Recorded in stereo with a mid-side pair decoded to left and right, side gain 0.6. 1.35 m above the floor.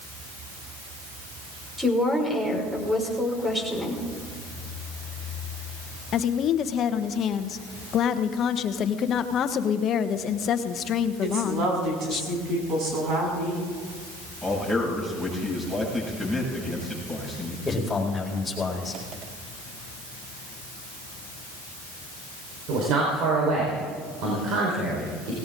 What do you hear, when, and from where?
1.8 s a woman speaking: 10° right, 5.5 m
6.1 s a woman speaking: 50° left, 1.2 m
11.2 s a woman speaking: 55° right, 9.5 m
14.4 s a man speaking: straight ahead, 8 m
17.6 s a man speaking: 20° left, 5 m
22.7 s a man speaking: 65° right, 5 m